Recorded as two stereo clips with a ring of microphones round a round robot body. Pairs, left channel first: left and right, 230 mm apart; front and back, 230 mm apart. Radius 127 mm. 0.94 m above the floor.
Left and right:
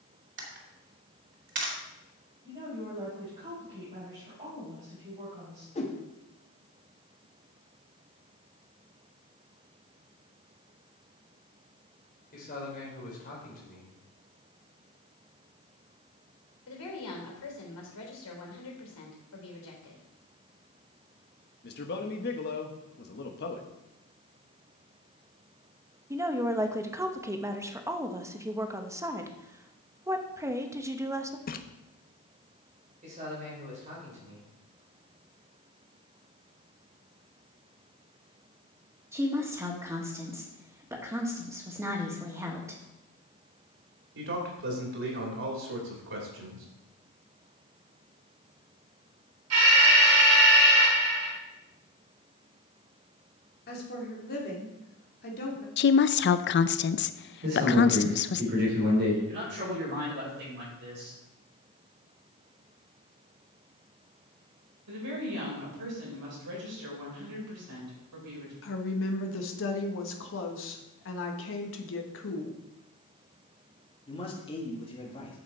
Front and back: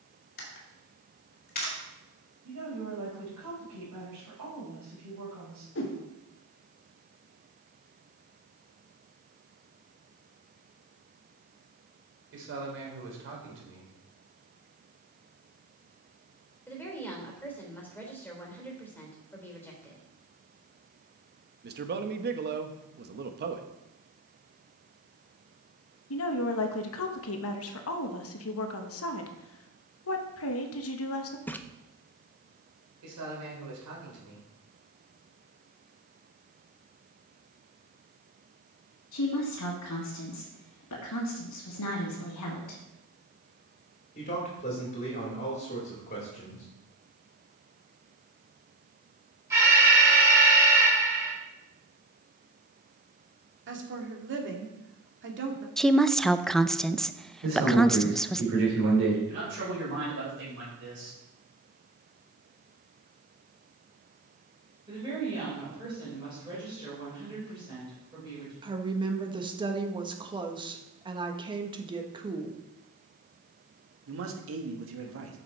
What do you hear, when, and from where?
0.4 s a camera shutter: 55° right, 2.5 m
2.5 s a woman speaking: 155° right, 4.5 m
5.8 s a whoosh: 30° left, 1.5 m
12.3 s a man speaking: 145° left, 3.5 m
16.7 s a woman speaking: 80° left, 3.5 m
21.6 s a man speaking: 140° left, 1.0 m
26.1 s a woman speaking: 15° right, 1.0 m
31.5 s a splash: 80° left, 0.6 m
33.0 s a man speaking: 155° right, 3.5 m
39.1 s a woman speaking: 10° right, 1.6 m
44.1 s a man speaking: 60° right, 3 m
49.5 s an alarm: 100° right, 3.5 m
53.7 s a woman speaking: 145° left, 1.9 m
55.8 s a woman speaking: 90° left, 0.5 m
57.4 s a man speaking: 140° right, 3.5 m
59.3 s a man speaking: 135° right, 5 m
64.9 s a woman speaking: 105° right, 4.5 m
68.6 s a woman speaking: 115° left, 1.3 m
74.1 s a man speaking: 160° left, 1.6 m